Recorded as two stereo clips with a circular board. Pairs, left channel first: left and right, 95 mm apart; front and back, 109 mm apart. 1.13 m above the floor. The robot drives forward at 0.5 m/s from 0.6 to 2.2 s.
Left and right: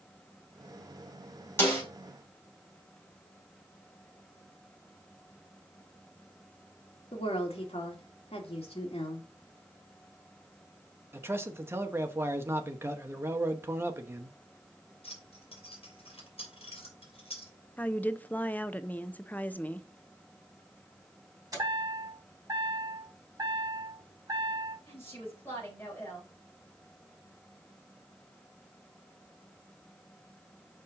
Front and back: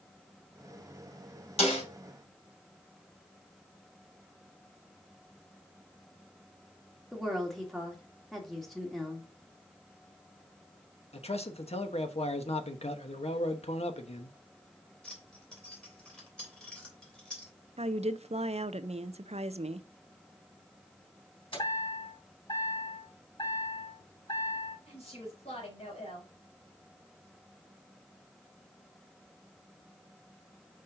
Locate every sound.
1.6 s a snare drum: 25° left, 4 m
7.1 s a woman speaking: 90° left, 2 m
11.1 s a man speaking: 25° right, 1.1 m
15.0 s keys jangling: 85° left, 3 m
17.8 s a woman speaking: 165° left, 0.6 m
21.5 s a chime: 35° right, 3 m
24.9 s a woman speaking: 25° left, 4.5 m